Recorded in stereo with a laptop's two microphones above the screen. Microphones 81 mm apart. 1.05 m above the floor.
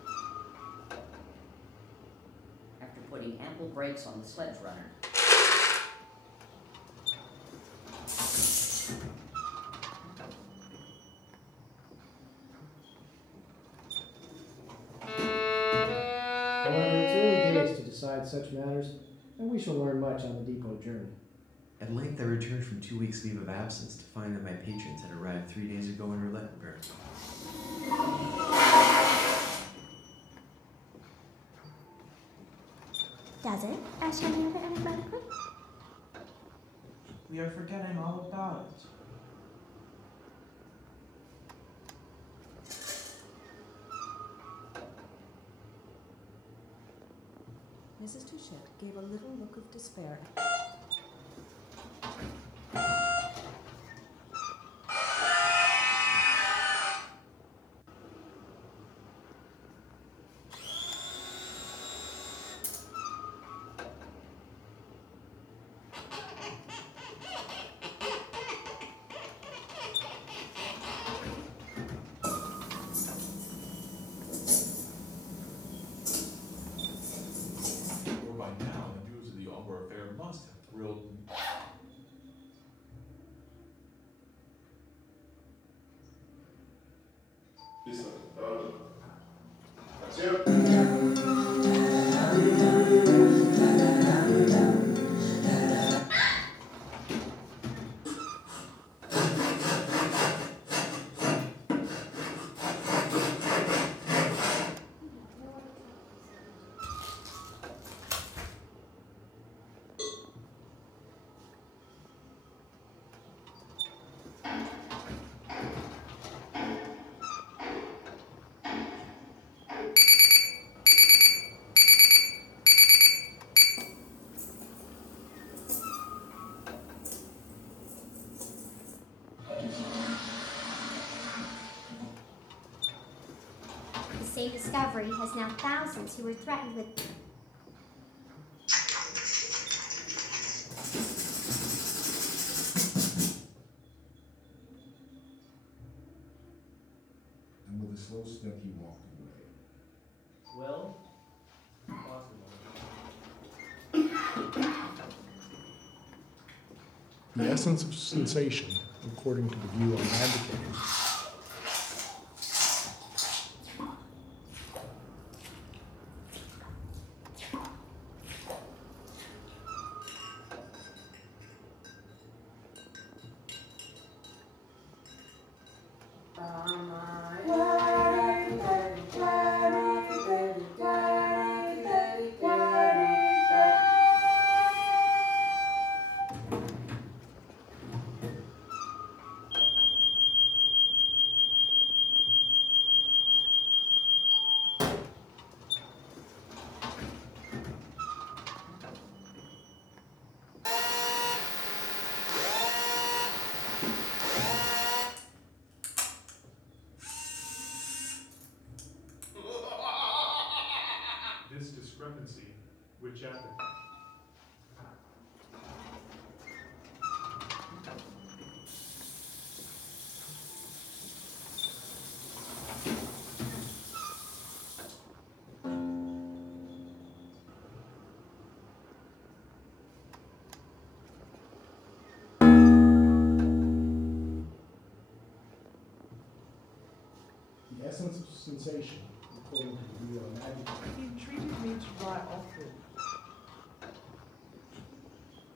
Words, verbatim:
After putting ample brakes on the sledge runner. However, it's early days to decide such matters, and we shall learn much on the depot journey. At length, I returned from two weeks' leave of absence to find that my patrons had arrived three days ago in Roulettenberg. Does it? asked Henrietta energetically. We are forgetting all about it. Missus Touchette gave a little look of despair. Safe Discovery has now thousands who are threatened with... And with a slow step he walked away. Well, possible. The essence of sensation, according to the view I'm advocating, which ethic? The essence of sensation, according to the view I'm advocating. He treated me to write off it.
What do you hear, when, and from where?
2.8 s a man speaking: 40° right (ahead or behind), 2 m
5.0 s crushing: 35° left (ahead or behind), 0.6 m
8.1 s a rattle: 50° left (ahead or behind), 2.5 m
15.1 s a violin: 10° left (ahead or behind), 0.8 m
16.6 s a man speaking: 75° right (ahead or behind), 0.9 m
21.8 s a man speaking: 30° right (ahead or behind), 0.9 m
26.8 s a toilet flushing: 45° left (ahead or behind), 4 m
33.4 s a woman speaking: 40° right (ahead or behind), 0.8 m
37.3 s a woman speaking: 60° right (ahead or behind), 1.5 m
42.6 s a rattle: 45° right (ahead or behind), 1.0 m
48.0 s a woman speaking: 55° left (ahead or behind), 0.6 m
50.4 s a doorbell: 30° right (ahead or behind), 1.4 m
54.9 s a scream: 30° left (ahead or behind), 1.4 m
60.5 s a blender: 80° left, 3 m
62.6 s scissors: 25° left (ahead or behind), 1.0 m
65.9 s a squeak: 5° left (ahead or behind), 0.9 m
72.2 s keys jangling: 50° left (ahead or behind), 4 m
78.2 s a man speaking: 35° right (ahead or behind), 2.5 m
81.3 s a zipper: 10° right (ahead or behind), 4 m
87.9 s running footsteps: 5° left (ahead or behind), 1.4 m; by 90.4 s 55° right (ahead or behind), 2 m
90.5 s a guitar: 65° left (ahead or behind), 0.7 m
96.1 s a bird: 25° left (ahead or behind), 2 m
98.0 s sawing: 65° left (ahead or behind), 2 m
104.9 s a woman speaking: 75° left (ahead or behind), 2.5 m
106.8 s sawing: 40° right (ahead or behind), 1.2 m
110.0 s a cowbell: 15° right (ahead or behind), 4 m
114.4 s ticking: 10° right (ahead or behind), 4 m
120.0 s an alarm: 50° left (ahead or behind), 0.7 m
123.8 s keys jangling: 35° right (ahead or behind), 0.7 m
129.4 s a toilet flushing: 65° right (ahead or behind), 1.4 m
134.2 s a woman speaking: 35° left (ahead or behind), 0.9 m
137.0 s a microwave: 70° left (ahead or behind), 0.7 m
138.7 s scissors: 70° right (ahead or behind), 0.8 m
140.7 s writing: 45° left (ahead or behind), 4 m
147.7 s a man speaking: 60° left (ahead or behind), 4.5 m
150.5 s a man speaking: 70° left (ahead or behind), 1.3 m
151.9 s a cough: 20° left (ahead or behind), 1.7 m
157.3 s a man speaking: centre (ahead or behind), 0.8 m
160.0 s chewing: 25° right (ahead or behind), 3 m
163.5 s footsteps: 55° left (ahead or behind), 1.6 m; by 167.0 s 45° right (ahead or behind), 1.4 m
167.2 s footsteps: 10° left (ahead or behind), 1.8 m; by 169.9 s 60° right (ahead or behind), 2 m
170.0 s a clink: 70° right (ahead or behind), 1.3 m
176.4 s singing: 45° right (ahead or behind), 1.3 m
182.7 s a flute: 50° left (ahead or behind), 2.5 m
186.3 s a drawer: 20° right (ahead or behind), 0.7 m
189.5 s an alarm: 20° left (ahead or behind), 1.4 m
194.8 s a gunshot: 55° right (ahead or behind), 0.6 m
200.7 s a phone buzzing: 50° right (ahead or behind), 1.0 m
205.2 s a camera shutter: centre (ahead or behind), 3 m
209.3 s laughter: 70° left (ahead or behind), 2.5 m
211.4 s a man speaking: 25° right (ahead or behind), 3.5 m
213.6 s a piano: 20° left (ahead or behind), 1.2 m
218.7 s a running tap: 15° right (ahead or behind), 4 m
225.6 s a guitar: 60° left (ahead or behind), 2 m
232.4 s a guitar: 30° left (ahead or behind), 0.8 m
237.7 s a man speaking: 80° left, 1.2 m
240.9 s a woman speaking: 10° right (ahead or behind), 1.3 m